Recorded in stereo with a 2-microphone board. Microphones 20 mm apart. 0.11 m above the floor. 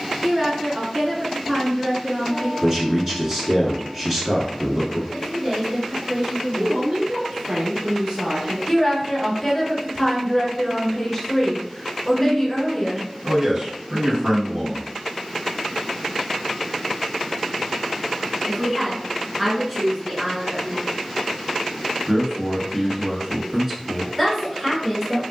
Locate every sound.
0.2 s a woman speaking: 20° right (ahead or behind), 1.1 m
2.6 s a man speaking: 15° right (ahead or behind), 1.2 m
5.1 s a woman speaking: 10° right (ahead or behind), 1.8 m
6.6 s a woman speaking: 40° right (ahead or behind), 2.0 m
8.7 s a woman speaking: 20° left (ahead or behind), 1.1 m
13.2 s a man speaking: 40° right (ahead or behind), 1.6 m
18.5 s a woman speaking: 10° right (ahead or behind), 1.7 m
22.1 s a man speaking: 20° right (ahead or behind), 1.1 m
24.2 s a woman speaking: centre (ahead or behind), 1.2 m